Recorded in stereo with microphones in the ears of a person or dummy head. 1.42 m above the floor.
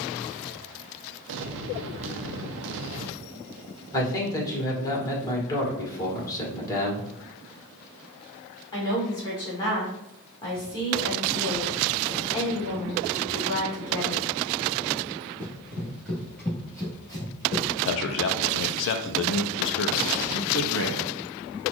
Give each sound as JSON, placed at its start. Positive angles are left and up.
{"t": 1.3, "sound": "an explosion", "side_deg": -70, "distance_m": 0.5}
{"t": 3.9, "sound": "a man speaking", "side_deg": 15, "distance_m": 1.7}
{"t": 8.7, "sound": "a woman speaking", "side_deg": 20, "distance_m": 2.5}
{"t": 15.4, "sound": "running footsteps", "side_deg": -15, "distance_m": 1.5}
{"t": 17.9, "sound": "a man speaking", "side_deg": 65, "distance_m": 0.6}